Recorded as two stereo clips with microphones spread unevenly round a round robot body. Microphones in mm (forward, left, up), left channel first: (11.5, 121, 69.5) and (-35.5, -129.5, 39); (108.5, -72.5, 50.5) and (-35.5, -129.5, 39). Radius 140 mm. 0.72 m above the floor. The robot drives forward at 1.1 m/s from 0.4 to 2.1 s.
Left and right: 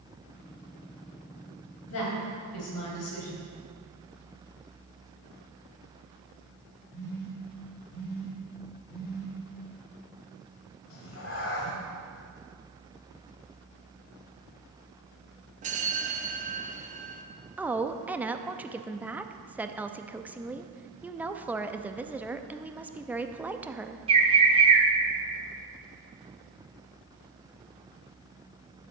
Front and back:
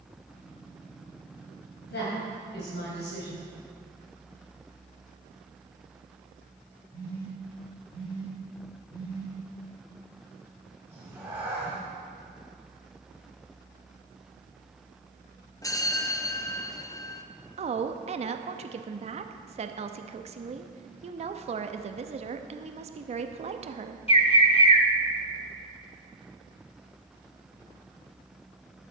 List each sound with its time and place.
1.9 s a woman speaking: 45° left, 4 m; by 3.4 s 50° left, 3.5 m
6.9 s a phone buzzing: 60° left, 5 m
10.9 s a cat meowing: 120° left, 1.5 m
15.6 s a bell: 50° right, 0.8 m
17.6 s a woman speaking: 175° right, 0.7 m
24.1 s a bird: 30° right, 1.4 m